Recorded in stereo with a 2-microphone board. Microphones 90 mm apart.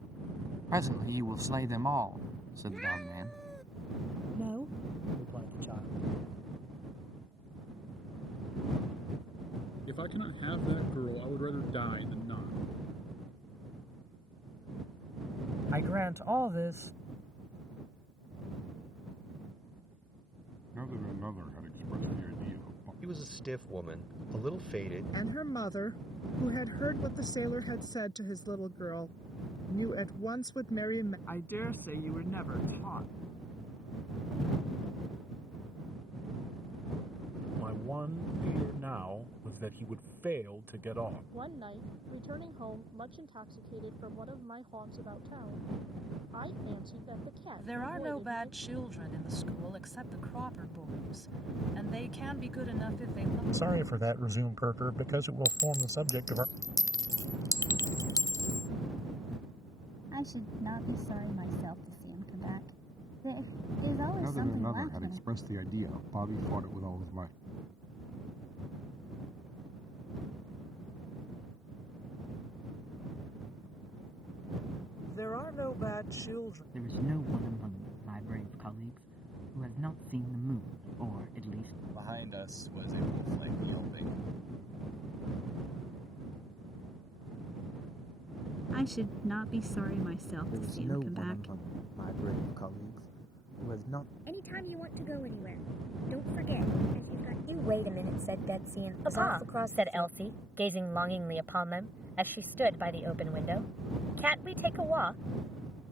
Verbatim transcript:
Presently you will slay them all, said the dog man. No, replied the child. If I cannot have that girl, I would rather die than not. I grant all this. Now that another had expressed the idea of... She was a stiff woman, a little faded. And her mother, who had heard what the sailor had said to his little girl, knew at once what Mary... I dare say you were never taught. My one fear now was that he would fail to get off. One night, returning home much intoxicated from one of my haunts about town, I fancied that the cat... There are no bad children in the school except the Cropper boys, and they can be good enough if they look... Sorry for that, resumed Perker, because it will form the subject of our... I should not be sorry myself to see him come back. There is always now something another had expressed the idea, Bobby fought it with all his might. There are no bad children. There is no one among my brave colleagues who has not seen the moon, or at least... Behind us was a wolf-like yelping. I should not be sorry myself there to see no him come back. There is no one among my brave colleagues who has not... Anytime you want to go anywhere, don't forget that you've got... You wait a minute, said Betsy, and off across, said Elsie, gazing longingly upon them as she stood by the open window. Can't we take a walk?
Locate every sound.
0.7 s a man speaking: 40° right (ahead or behind)
2.7 s a cat meowing: 5° left (ahead or behind)
4.3 s a man speaking: 20° right (ahead or behind)
9.9 s a man speaking: 65° left (ahead or behind)
15.7 s a man speaking: 30° right (ahead or behind)
20.7 s a man speaking: 15° right (ahead or behind)
23.0 s a man speaking: 10° left (ahead or behind)
25.1 s a woman speaking: 50° left (ahead or behind)
31.3 s a woman speaking: 20° left (ahead or behind)
37.6 s a man speaking: 20° right (ahead or behind)
41.3 s a woman speaking: 65° right (ahead or behind)
47.6 s a woman speaking: 5° right (ahead or behind)
53.5 s a man speaking: 40° right (ahead or behind)
55.5 s a clink: 40° left (ahead or behind)
60.1 s a woman speaking: 50° right (ahead or behind)
64.2 s a man speaking: 50° right (ahead or behind)
75.1 s a woman speaking: 35° left (ahead or behind)
76.7 s a man speaking: 15° right (ahead or behind)
81.9 s a man speaking: 45° right (ahead or behind)
88.7 s a woman speaking: 5° left (ahead or behind)
90.5 s a man speaking: 45° left (ahead or behind)
94.3 s a woman speaking: 25° left (ahead or behind)
97.5 s a woman speaking: 35° right (ahead or behind)
99.0 s a woman speaking: 15° right (ahead or behind)